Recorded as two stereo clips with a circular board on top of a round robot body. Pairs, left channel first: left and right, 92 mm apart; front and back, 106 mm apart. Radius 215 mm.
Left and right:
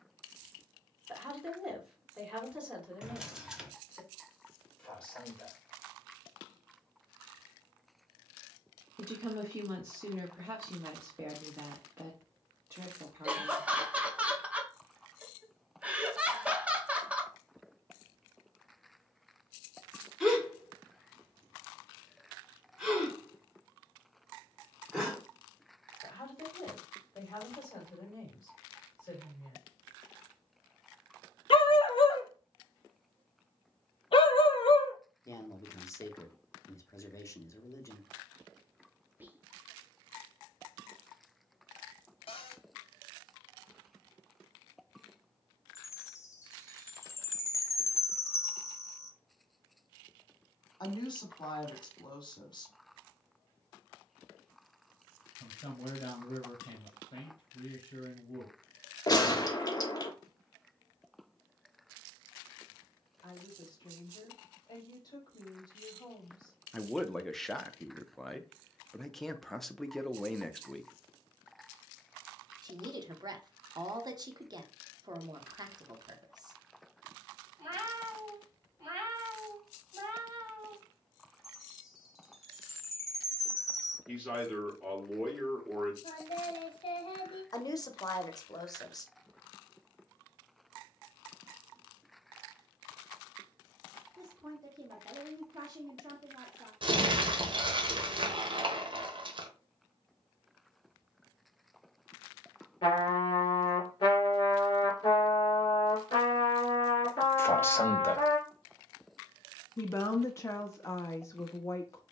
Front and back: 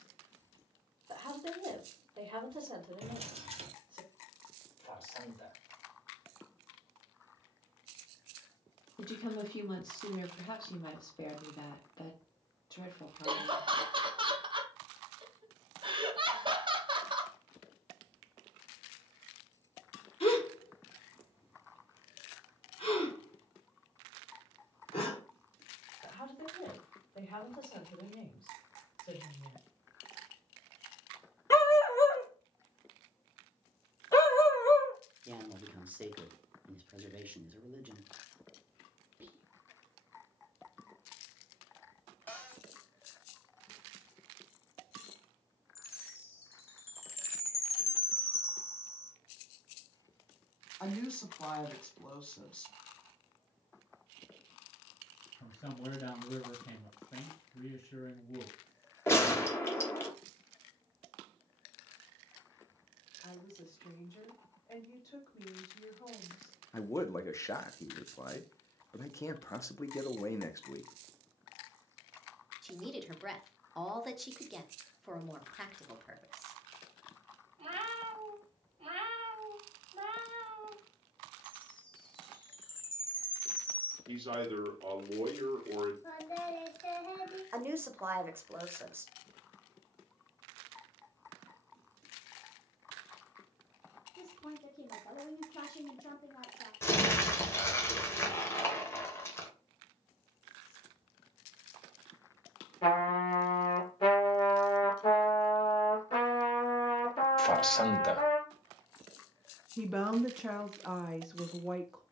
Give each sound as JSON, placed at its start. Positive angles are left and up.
{"t": 1.1, "sound": "a woman speaking", "azimuth_deg": -165, "distance_m": 1.9}
{"t": 3.0, "sound": "a drawer", "azimuth_deg": -175, "distance_m": 1.0}
{"t": 4.8, "sound": "a man speaking", "azimuth_deg": 10, "distance_m": 3.0}
{"t": 9.0, "sound": "a woman speaking", "azimuth_deg": -30, "distance_m": 1.6}
{"t": 13.2, "sound": "laughter", "azimuth_deg": -160, "distance_m": 1.2}
{"t": 20.2, "sound": "a gasp", "azimuth_deg": -5, "distance_m": 2.5}
{"t": 26.0, "sound": "a woman speaking", "azimuth_deg": 40, "distance_m": 3.0}
{"t": 31.5, "sound": "a dog barking", "azimuth_deg": 65, "distance_m": 0.7}
{"t": 35.2, "sound": "a man speaking", "azimuth_deg": 115, "distance_m": 1.2}
{"t": 39.2, "sound": "whispering", "azimuth_deg": -130, "distance_m": 0.8}
{"t": 42.3, "sound": "a cupboard door", "azimuth_deg": 75, "distance_m": 1.0}
{"t": 45.8, "sound": "a chime", "azimuth_deg": 30, "distance_m": 0.7}
{"t": 50.8, "sound": "a woman speaking", "azimuth_deg": 75, "distance_m": 1.9}
{"t": 55.4, "sound": "a man speaking", "azimuth_deg": 55, "distance_m": 3.5}
{"t": 59.1, "sound": "a gunshot", "azimuth_deg": 60, "distance_m": 1.5}
{"t": 63.2, "sound": "a woman speaking", "azimuth_deg": 55, "distance_m": 2.5}
{"t": 66.7, "sound": "a man speaking", "azimuth_deg": 5, "distance_m": 0.9}
{"t": 72.6, "sound": "a woman speaking", "azimuth_deg": -90, "distance_m": 1.3}
{"t": 77.6, "sound": "a cat meowing", "azimuth_deg": -150, "distance_m": 1.9}
{"t": 81.4, "sound": "a chime", "azimuth_deg": -5, "distance_m": 1.9}
{"t": 84.1, "sound": "a man speaking", "azimuth_deg": -165, "distance_m": 1.6}
{"t": 86.0, "sound": "singing", "azimuth_deg": 65, "distance_m": 1.2}
{"t": 87.5, "sound": "a woman speaking", "azimuth_deg": 115, "distance_m": 1.2}
{"t": 94.2, "sound": "a woman speaking", "azimuth_deg": -50, "distance_m": 1.6}
{"t": 96.8, "sound": "crumpling", "azimuth_deg": -65, "distance_m": 1.2}
{"t": 102.8, "sound": "a trumpet", "azimuth_deg": 50, "distance_m": 2.0}
{"t": 107.4, "sound": "a man speaking", "azimuth_deg": 80, "distance_m": 1.1}
{"t": 109.8, "sound": "a woman speaking", "azimuth_deg": 100, "distance_m": 0.9}